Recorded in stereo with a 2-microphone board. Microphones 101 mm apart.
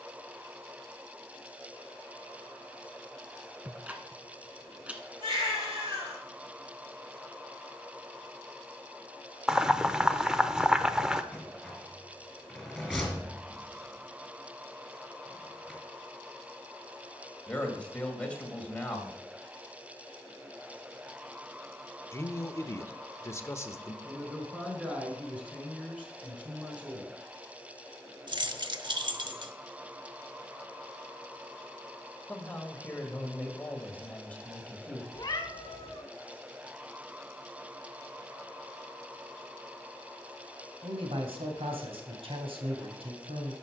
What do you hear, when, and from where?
3.6 s ticking: 15° right (ahead or behind), 1.5 m
5.2 s a baby crying: 60° right (ahead or behind), 6 m
9.5 s boiling: 5° right (ahead or behind), 0.6 m
11.3 s a rattle: centre (ahead or behind), 3 m
17.5 s a man speaking: 10° left (ahead or behind), 2 m
22.1 s a man speaking: 30° left (ahead or behind), 0.9 m
24.0 s a man speaking: 10° right (ahead or behind), 4 m
28.3 s keys jangling: 50° right (ahead or behind), 0.7 m
32.3 s a man speaking: 15° left (ahead or behind), 1.9 m
35.1 s a cat meowing: 40° left (ahead or behind), 1.8 m
40.8 s a man speaking: 70° right (ahead or behind), 2.5 m